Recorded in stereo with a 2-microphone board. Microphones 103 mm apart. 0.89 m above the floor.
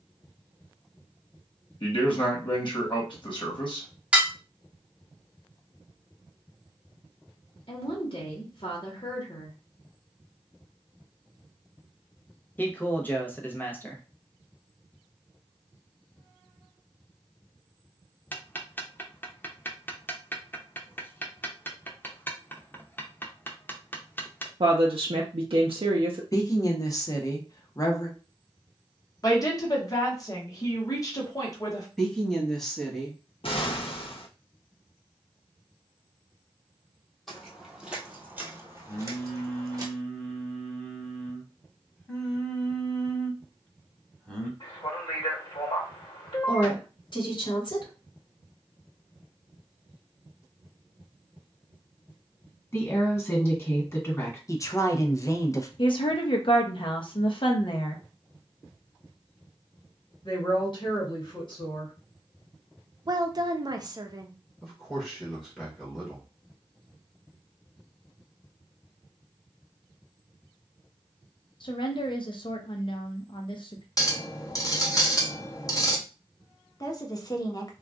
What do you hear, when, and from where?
1.8 s a man speaking: 45° left (ahead or behind), 1.2 m
4.1 s dishes clattering: 10° right (ahead or behind), 0.8 m
7.7 s a woman speaking: 60° left (ahead or behind), 1.1 m
12.6 s a man speaking: 20° left (ahead or behind), 0.8 m
18.3 s ticking: 20° left (ahead or behind), 0.5 m
24.6 s a woman speaking: 60° right (ahead or behind), 0.6 m
26.3 s a woman speaking: 35° left (ahead or behind), 0.9 m
29.2 s a woman speaking: 35° left (ahead or behind), 1.0 m
32.0 s a woman speaking: 5° left (ahead or behind), 1.2 m
33.4 s an explosion: 65° left (ahead or behind), 0.5 m
37.3 s footsteps: centre (ahead or behind), 1.2 m; by 39.9 s 40° right (ahead or behind), 1.2 m
38.9 s singing: 5° left (ahead or behind), 1.1 m
44.6 s a man speaking: 50° left (ahead or behind), 0.8 m
46.5 s a woman speaking: 50° left (ahead or behind), 1.4 m
52.7 s a woman speaking: 25° left (ahead or behind), 1.5 m
54.5 s a man speaking: 30° left (ahead or behind), 0.6 m
55.8 s a woman speaking: 55° left (ahead or behind), 0.5 m
60.2 s a woman speaking: 50° left (ahead or behind), 1.4 m
63.1 s a woman speaking: 40° right (ahead or behind), 0.6 m
64.6 s a man speaking: 5° left (ahead or behind), 1.1 m
71.6 s a woman speaking: 55° left (ahead or behind), 0.7 m
74.0 s a clink: 35° left (ahead or behind), 0.7 m
76.8 s a woman speaking: 40° left (ahead or behind), 0.8 m